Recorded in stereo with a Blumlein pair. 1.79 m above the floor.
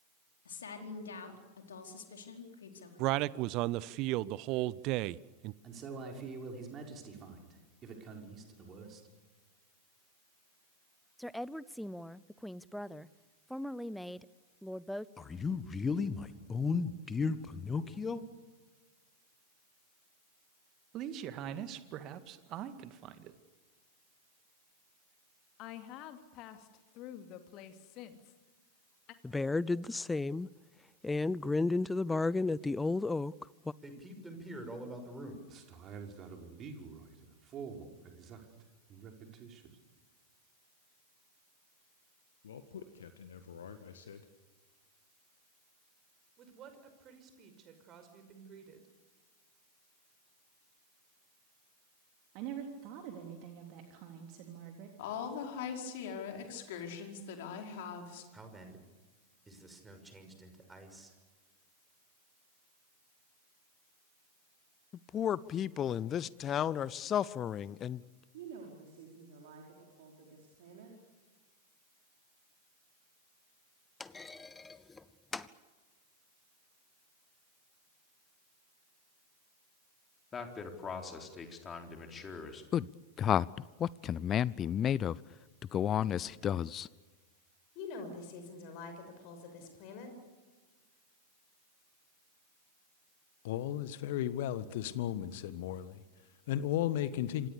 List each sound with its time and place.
0.5 s a woman speaking: 70° left, 4.5 m
3.0 s a man speaking: 40° right, 0.8 m
5.6 s a man speaking: 25° right, 6.5 m
11.2 s a woman speaking: straight ahead, 0.7 m
15.2 s a man speaking: 15° left, 1.5 m
20.9 s a man speaking: 35° right, 2 m
25.6 s a woman speaking: 40° left, 2.5 m
29.2 s a woman speaking: 10° left, 0.6 m
33.8 s a man speaking: 5° right, 6.5 m
35.5 s a man speaking: 30° right, 5 m
42.4 s a man speaking: 65° left, 1.6 m
46.4 s a woman speaking: 30° right, 5.5 m
52.4 s a woman speaking: 40° right, 3.5 m
55.0 s a woman speaking: 50° left, 5 m
58.3 s a man speaking: 10° right, 6 m
64.9 s a man speaking: 25° left, 0.8 m
68.3 s a woman speaking: 55° right, 5 m
74.0 s a clunk: 15° left, 1.0 m
80.3 s a man speaking: 20° left, 4 m
82.7 s a man speaking: 25° left, 0.5 m
87.8 s a woman speaking: 45° left, 6 m
93.5 s a man speaking: 50° left, 1.5 m